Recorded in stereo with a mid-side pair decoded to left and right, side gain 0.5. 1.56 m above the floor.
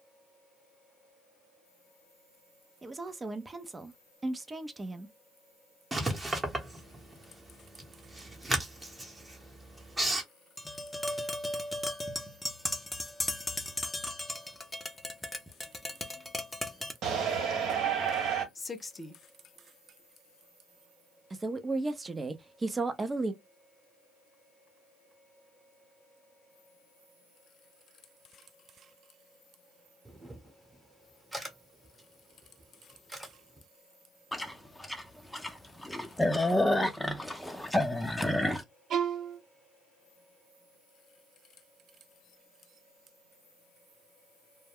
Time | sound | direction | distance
2.8 | a woman speaking | 25° right | 0.5 m
5.9 | writing | 20° right | 0.9 m
10.6 | tapping | 10° left | 0.5 m
17.0 | a shout | 65° right | 1.1 m
18.6 | a woman speaking | 25° left | 0.6 m
21.3 | a woman speaking | 25° right | 0.6 m
30.1 | a camera shutter | 15° right | 1.0 m
34.3 | chewing | 5° left | 0.5 m
38.9 | a violin | 55° right | 0.5 m